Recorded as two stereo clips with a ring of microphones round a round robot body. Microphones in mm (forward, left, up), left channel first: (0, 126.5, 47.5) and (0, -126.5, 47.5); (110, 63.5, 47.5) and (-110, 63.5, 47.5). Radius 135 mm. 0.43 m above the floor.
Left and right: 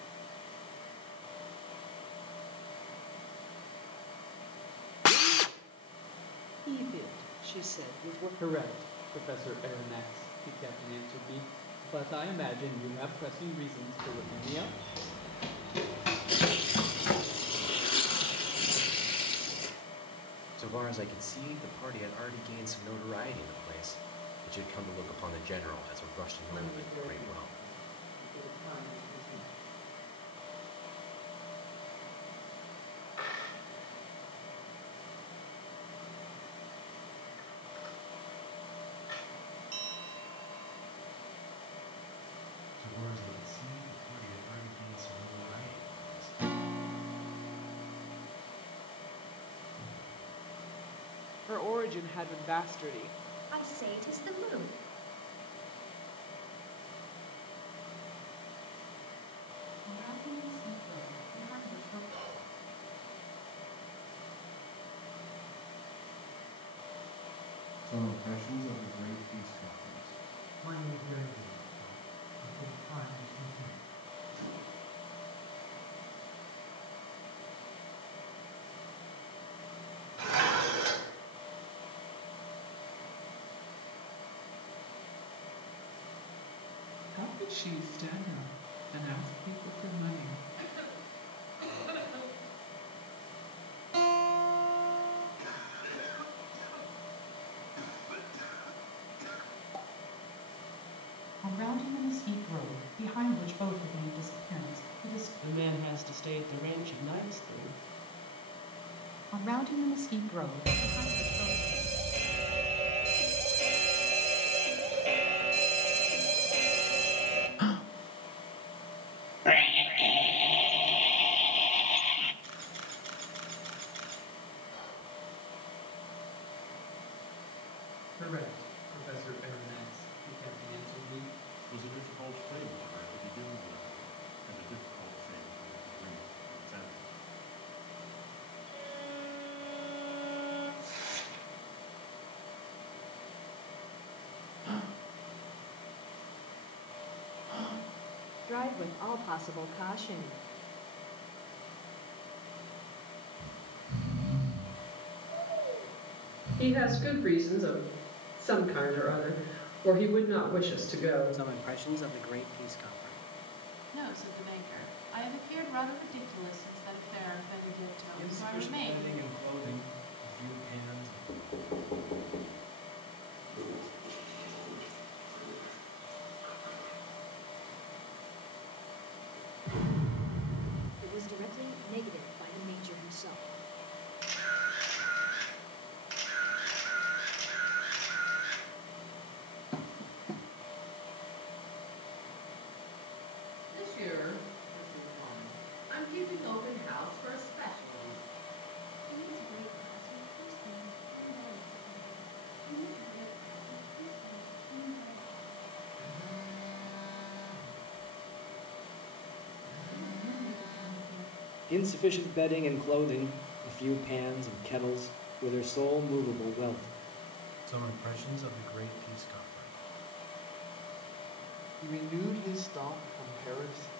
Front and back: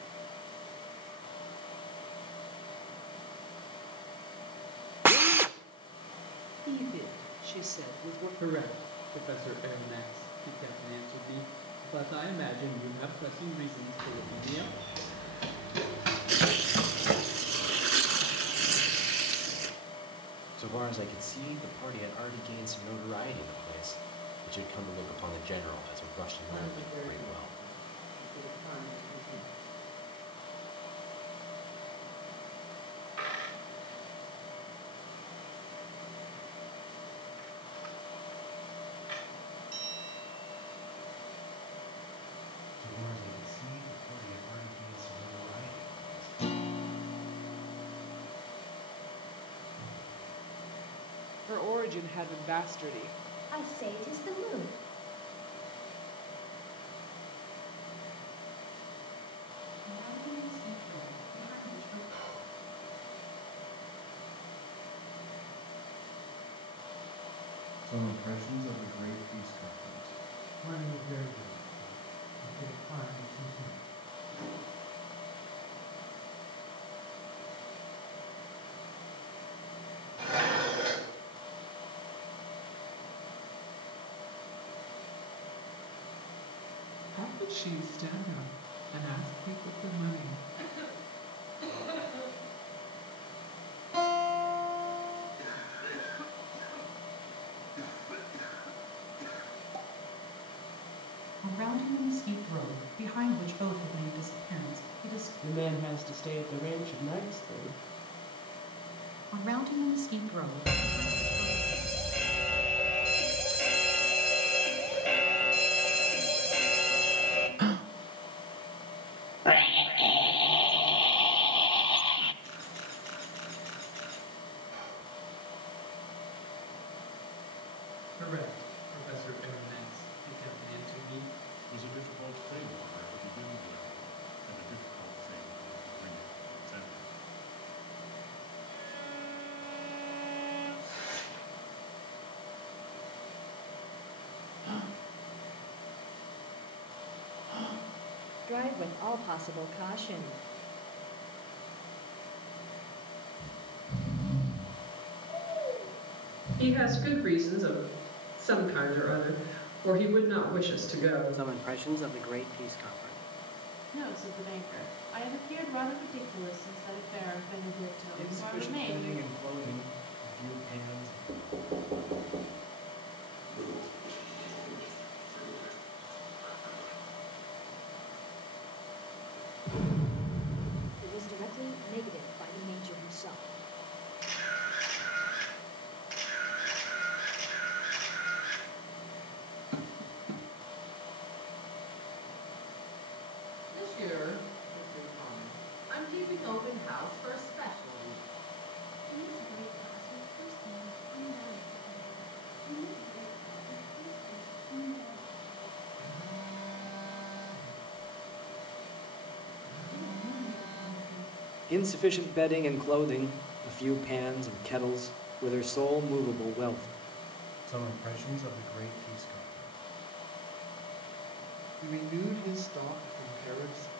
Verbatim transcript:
Evil, she said. You were correct, Professor Aronnax, the captain answered me. But I imagine you have pressing reasons for looking me up. So far as I could see, the party had already gained some notoriety in the place, which had come to look upon the general as a Russian nobleman of great wealth. Her origin had been bastardy. I say it is the moon. Imagine the secret behind the truth. Some impressions of the Great Peace Conference. Mine was very good, I thought, until time was consumed. How could she stand up and ask people for money? Around in the Mesquite Grove, behind which both had made disappearance, it is... The man has to stay at the ranch at nights, though. Around in the Mesquite Grove... Correct, Professor Aronnax, the captain answered me. It was a difficult fable for her to begin with, and a difficult fable for her to bring to its end. Drive with all possible caution. He has good reasons of some kind or other, or he would not wish us to go. Some impressions of the Great Peace Conference. No, said the banker. I have appeared rather ridiculous since that affair of Benedetto. Insufficient bedding and clothing, a few pans. It was directly negative by the Major himself. This year, pursued Holman, I'm keeping open house for a special reason. In this great class, we first learn indirect supervision. In this great class, we first learn indirect supervision. Insufficient bedding and clothing, a few pans and kettles, with her sole movable wealth. Some impressions of the Great Peace Conference. He renewed his stalk from Paris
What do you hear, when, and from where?
5.0 s a drill: 100° left, 0.6 m
6.7 s a woman speaking: 145° right, 1.6 m
8.4 s a man speaking: straight behind, 1.6 m
14.0 s running footsteps: 165° left, 6.5 m; by 17.3 s 140° left, 2 m
16.3 s tearing paper: 160° left, 2 m
20.6 s a man speaking: 35° left, 1.3 m
26.5 s a man speaking: 150° right, 9 m
33.2 s a dropped coin: 170° left, 4 m
39.7 s a bell: 125° right, 4.5 m
42.8 s a man speaking: 110° right, 6.5 m
46.4 s a guitar: 15° right, 0.5 m
49.8 s a cupboard door: 160° left, 6 m
51.5 s a woman speaking: 170° left, 1.0 m
53.5 s a woman speaking: 80° right, 1.7 m
59.9 s a woman speaking: 170° left, 9.5 m
62.1 s whispering: 150° right, 1.6 m
67.9 s a man speaking: 145° left, 3 m
70.6 s a man speaking: 105° right, 3 m
74.3 s a microwave: 95° right, 6 m
80.2 s dishes clattering: 110° right, 1.8 m
87.1 s a woman speaking: 145° right, 3.5 m
90.6 s a cough: 110° right, 7 m
93.9 s a guitar: 95° right, 4.5 m
95.4 s a cough: 100° right, 5.5 m
99.7 s a pop: straight behind, 1.8 m
101.4 s a woman speaking: 155° left, 3.5 m
105.4 s a woman speaking: 85° right, 3 m
109.3 s a woman speaking: 175° left, 2.5 m
110.7 s a fire alarm: 85° right, 2 m
117.6 s a gasp: 130° left, 0.6 m
119.5 s a scream: 50° left, 0.9 m
122.4 s a camera shutter: 95° right, 4 m
124.7 s whispering: 155° left, 1.2 m
128.2 s a man speaking: 170° left, 6.5 m
131.7 s a man speaking: 170° right, 3.5 m
138.7 s a violin: straight behind, 8.5 m
140.8 s tearing paper: 110° right, 3.5 m
144.6 s a gasp: straight behind, 8 m
148.5 s a woman speaking: 160° left, 1.5 m
153.4 s snoring: 75° right, 1.7 m
156.6 s a woman speaking: 175° left, 8 m
161.3 s a man speaking: 100° left, 1.1 m
163.9 s a woman speaking: 95° right, 3.5 m
168.2 s a man speaking: 125° right, 2.5 m
171.3 s knocking: 135° left, 1.2 m
173.5 s a toilet flushing: 150° right, 9 m
179.7 s an explosion: 65° right, 1.4 m
181.0 s a woman speaking: 95° right, 1.6 m
184.2 s a camera shutter: 120° right, 4.5 m
189.7 s tapping: straight behind, 2 m
193.7 s a woman speaking: 145° right, 7 m
199.1 s a woman speaking: 155° right, 4 m
202.7 s a woman speaking: 100° right, 4 m
206.0 s a phone buzzing: 175° left, 6.5 m
209.9 s a woman speaking: 150° right, 9 m
211.7 s a man speaking: 85° left, 1.5 m
217.7 s a man speaking: 85° right, 1.8 m
221.8 s a man speaking: 175° right, 1.9 m